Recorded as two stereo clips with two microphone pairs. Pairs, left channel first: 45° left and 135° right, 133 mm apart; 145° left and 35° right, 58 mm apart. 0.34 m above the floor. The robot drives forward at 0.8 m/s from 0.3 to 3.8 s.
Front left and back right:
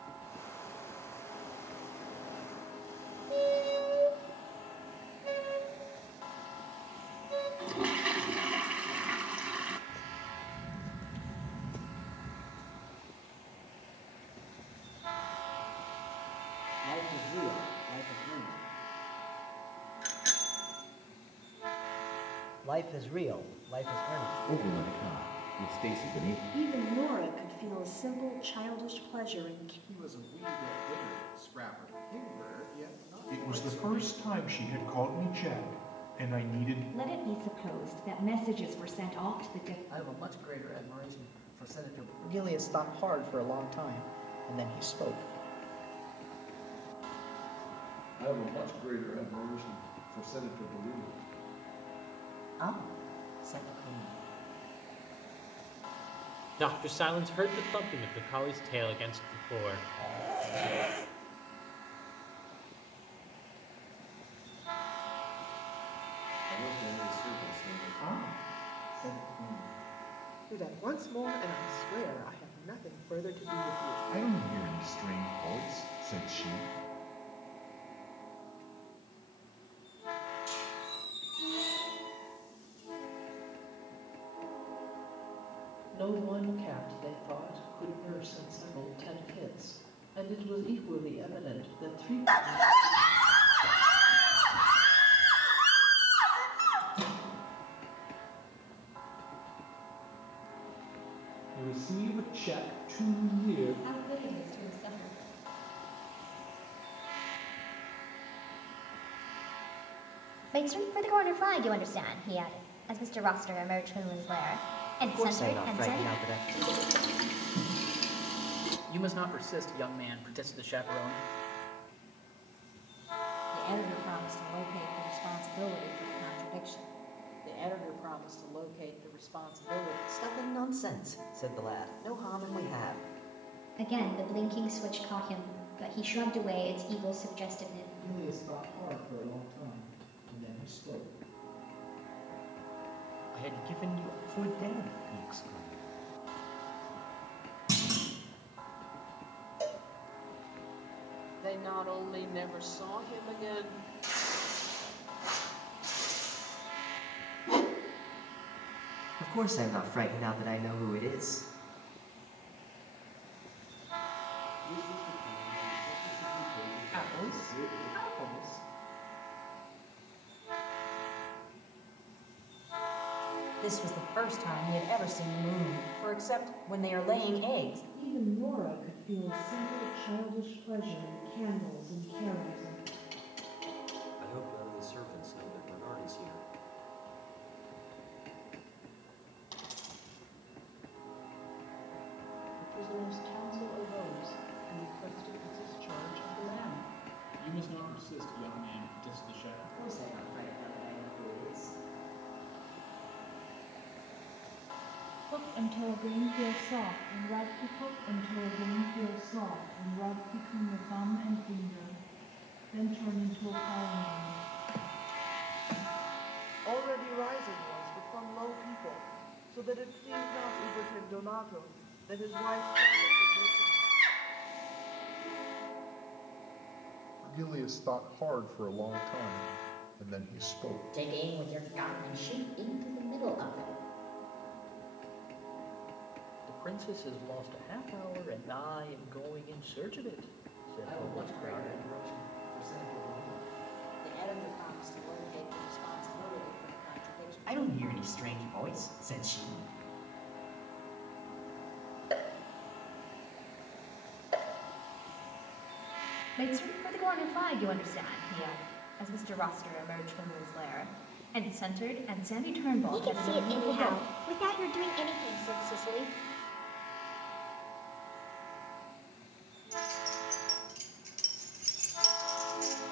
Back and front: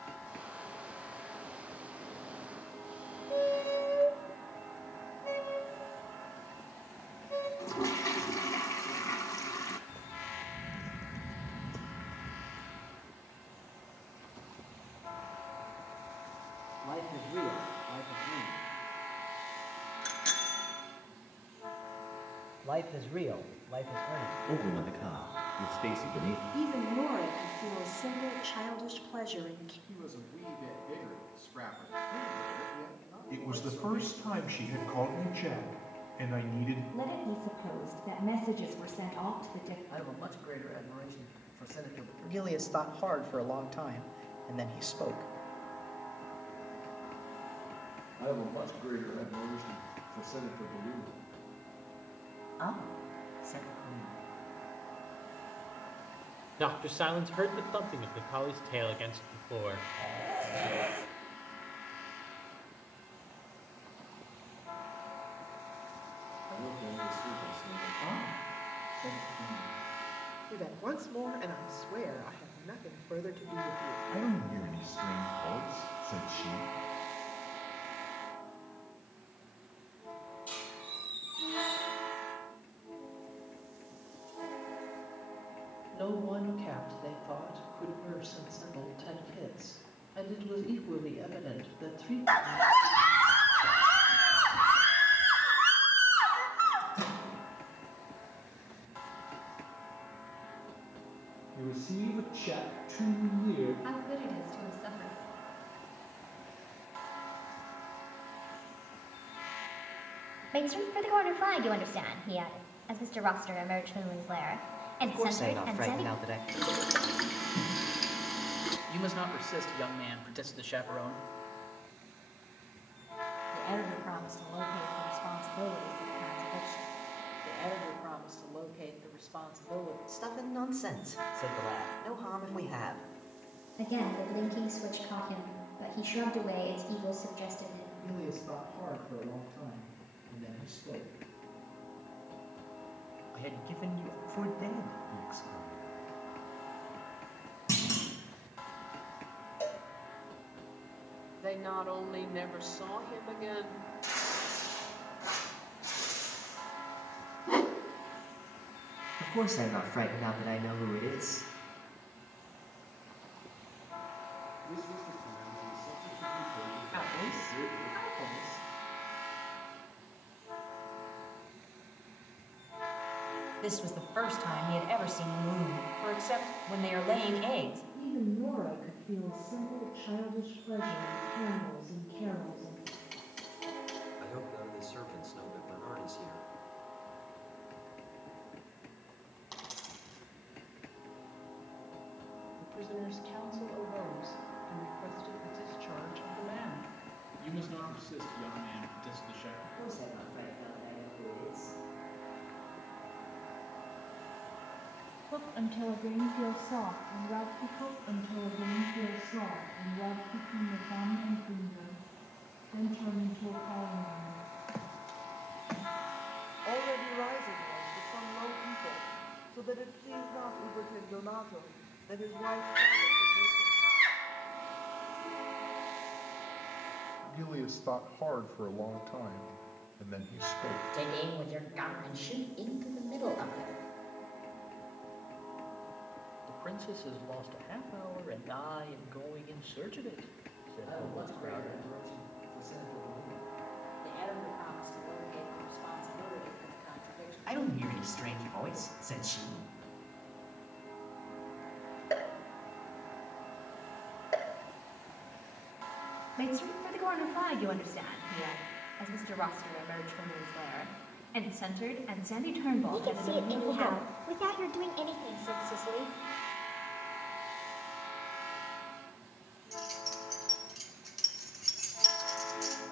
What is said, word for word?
Life is real. Life is real. Life is real. Life is earnest. Overland the car, with Stacy beneath. Even Nora could feel a simple, childish pleasure in He was a wee bit bitter, Scrapper. It was the first time she had called me Jack, and I needed... Let it be supposed that messages were sent off to the... Di I have a much greater admiration for Senator... Cornelius thought hard for a long time, and then he spoke. I have a much greater admiration for Senator Baloo. Oh, said the Queen. Doctor Silence heard the thumping of the collie's tail against the floor. I know there is service, ah, said the Queen. Do that once more, and I swear I have nothing further to do with you. I don't hear any strange voice, said she. No one cat, they thought, could nurse and settle ten kits, and it was equally evident that three You receive a check too near. How good it is to have suffered. Make straight for the corner flag, you understand, he added, as Mister Roster emerged from his lair. Of course I'm not frightened now that I... You must not persist, young man, protested the chaperone. The editor promised to locate the responsibility for the contradiction. The editor promised to locate the responsibility. Stuff and nonsense, said the lad. No harm if we have. Again, the blinking switch caught him, but he shrugged away its evil suggestiveness. Julius thought hard for a long time, and then he spoke. I had given you up for dead, he exclaimed. They not only never saw him again, of course I'm not frightened now that I know who it is. This was the plan for the subterfuge. Apples? Apples? This was the first time he had ever seen the moon, for except when they are laying eggs. Even Nora could feel a simple, childish pleasure in candles and carols and... I hope none of the servants know that Bernard is here. The prisoner's counsel arose and requested the discharge of the man. You must not resist, young man, protested the chaperone. Of course I'm not frightened now that I know who it is. Cook until a grain feels soft, and rub to cook until a grain feels soft, and rub between the thumb and finger. Then turn into a colander. Already rising was with some low people, so that it pleased not Ubertin Donato that his wife's father should make him. Cornelius thought hard for a long time, and then he spoke. Take aim with your gun and shoot into the middle of it. The princess has lost a half hour, and I am going in search of it, said Homeless Crowder. The editor promised to locate the responsibility for the contradiction. I don't hear any strange voice, said she. Make straight for the corner flag, you understand, he added, as Mister Roster emerged from his lair, and centered, and Sandy Turnbull... We can see it anyhow, without your doing anything, said Cicely.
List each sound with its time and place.
3.3 s a squeak: 175° right, 0.7 m
7.6 s a toilet flushing: 145° left, 0.9 m
9.9 s footsteps: 105° left, 0.5 m; by 16.7 s 125° left, 4.5 m
16.8 s a man speaking: 105° left, 3 m
20.0 s a bicycle bell: 140° right, 2 m
22.6 s a man speaking: 45° right, 1.2 m
24.5 s a man speaking: 65° left, 4.5 m
26.5 s a woman speaking: 125° right, 2.5 m
29.9 s a man speaking: 150° right, 2.5 m
33.3 s a man speaking: 110° left, 2.5 m
36.9 s a woman speaking: 130° left, 5 m
39.9 s a man speaking: 165° left, 3 m
42.2 s a man speaking: 135° right, 1.2 m
48.2 s a man speaking: 150° left, 6 m
52.6 s a woman speaking: 170° left, 2.5 m
56.6 s a man speaking: 50° right, 0.9 m
60.0 s a zipper: 70° right, 1.3 m
66.5 s a man speaking: 160° left, 6 m
68.0 s a woman speaking: 115° left, 5.5 m
70.5 s a woman speaking: 40° left, 0.9 m
74.1 s a man speaking: 135° left, 1.4 m
80.5 s a squeak: 85° left, 4 m
85.9 s a woman speaking: 130° right, 2 m
92.3 s a scream: 110° left, 2 m
96.8 s a microwave: straight behind, 3.5 m
101.5 s a man speaking: 150° left, 3.5 m
103.8 s a woman speaking: 75° left, 5 m
110.5 s a woman speaking: 85° right, 1.6 m
115.0 s a man speaking: 55° left, 0.9 m
116.5 s boiling: 125° right, 0.9 m
118.9 s a man speaking: 150° right, 1.1 m
123.5 s a woman speaking: 175° right, 2 m
127.5 s a woman speaking: 100° right, 1.0 m
130.1 s a man speaking: 75° left, 1.6 m
133.8 s a woman speaking: 125° left, 6 m
137.9 s a man speaking: 110° right, 7.5 m
143.3 s a man speaking: 120° left, 1.4 m
147.7 s a clunk: 165° left, 4 m
149.6 s a cowbell: 160° left, 1.9 m
151.4 s a woman speaking: 100° right, 1.2 m
154.0 s tearing paper: 155° left, 8 m
157.5 s a whoosh: 85° left, 1.0 m
159.2 s a man speaking: 155° left, 2.5 m
164.7 s a man speaking: 70° left, 5.5 m
166.9 s a woman speaking: 120° left, 2 m
173.6 s a woman speaking: 35° left, 1.5 m
177.9 s a woman speaking: straight behind, 4 m
182.9 s ticking: 75° left, 6 m
184.2 s a man speaking: 120° right, 3 m
189.5 s a dropped coin: 70° left, 4.5 m
192.6 s a woman speaking: 70° left, 1.7 m
197.4 s a man speaking: 70° left, 6.5 m
199.6 s a man speaking: 165° left, 10 m
205.3 s a woman speaking: 160° right, 1.5 m
207.8 s a woman speaking: 145° left, 3.5 m
214.7 s footsteps: 130° right, 1.1 m; by 215.8 s 135° right, 2.5 m
216.7 s a woman speaking: 150° left, 1.6 m
222.8 s a scream: 150° right, 4 m
227.2 s a man speaking: 175° left, 1.3 m
230.9 s a man speaking: 125° right, 7 m
236.5 s a man speaking: 100° left, 1.3 m
240.8 s a man speaking: 140° left, 6.5 m
244.0 s a woman speaking: 95° left, 2.5 m
247.5 s a man speaking: 120° right, 2.5 m
252.1 s a pop: 170° left, 2 m
256.4 s a woman speaking: 110° left, 2 m
262.9 s a woman speaking: 45° right, 0.9 m
269.7 s keys jangling: 120° right, 2.5 m